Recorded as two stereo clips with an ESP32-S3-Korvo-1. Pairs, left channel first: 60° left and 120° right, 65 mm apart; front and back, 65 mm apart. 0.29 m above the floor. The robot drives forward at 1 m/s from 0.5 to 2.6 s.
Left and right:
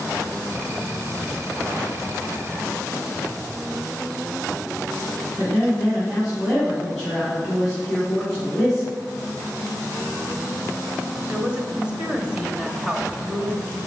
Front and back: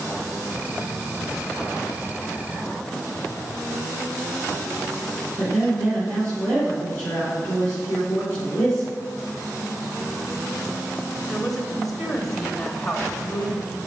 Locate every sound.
5.4 s a woman speaking: 150° left, 2 m
11.3 s a woman speaking: 80° right, 0.9 m